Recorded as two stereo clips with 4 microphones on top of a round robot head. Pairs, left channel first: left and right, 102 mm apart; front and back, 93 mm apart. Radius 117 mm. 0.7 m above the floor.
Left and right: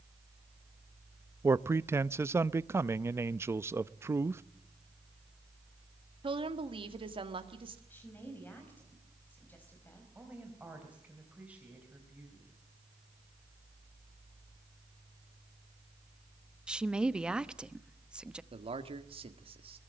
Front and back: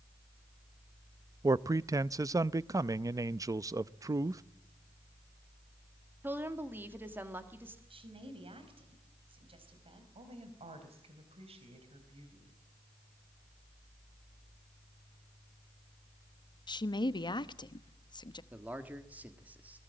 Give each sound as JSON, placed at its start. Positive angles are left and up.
{"t": 1.4, "sound": "a man speaking", "azimuth_deg": -145, "distance_m": 0.6}
{"t": 6.2, "sound": "a woman speaking", "azimuth_deg": -110, "distance_m": 2.0}
{"t": 7.9, "sound": "a woman speaking", "azimuth_deg": 165, "distance_m": 5.0}
{"t": 10.2, "sound": "a woman speaking", "azimuth_deg": -170, "distance_m": 3.5}
{"t": 16.7, "sound": "a woman speaking", "azimuth_deg": -10, "distance_m": 1.1}
{"t": 18.5, "sound": "a man speaking", "azimuth_deg": -105, "distance_m": 1.7}